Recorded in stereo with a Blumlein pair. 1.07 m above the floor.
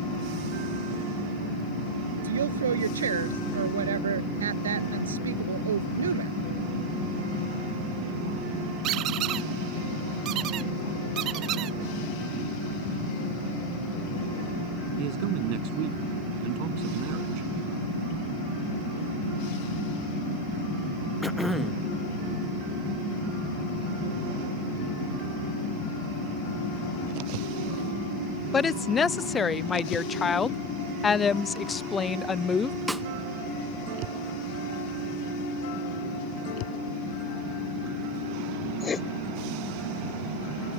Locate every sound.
2.2 s a woman speaking: 65° right
8.8 s a squeak: 35° right
15.0 s a man speaking: 40° right
21.2 s throat clearing: straight ahead
28.5 s a woman speaking: 15° left
32.9 s a snare drum: 5° right
38.8 s writing: 20° left